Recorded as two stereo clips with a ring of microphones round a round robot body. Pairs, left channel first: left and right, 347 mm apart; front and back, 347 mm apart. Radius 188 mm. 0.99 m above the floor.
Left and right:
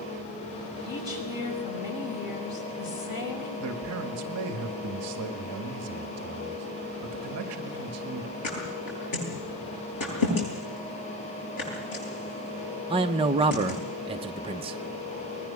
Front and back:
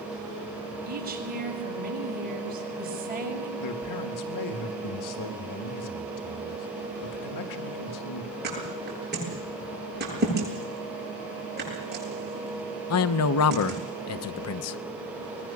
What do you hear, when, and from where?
0.9 s a woman speaking: 115° left, 6 m
3.6 s a man speaking: 40° right, 1.9 m
8.4 s a thud: 120° left, 9.5 m
12.9 s a man speaking: 20° right, 0.7 m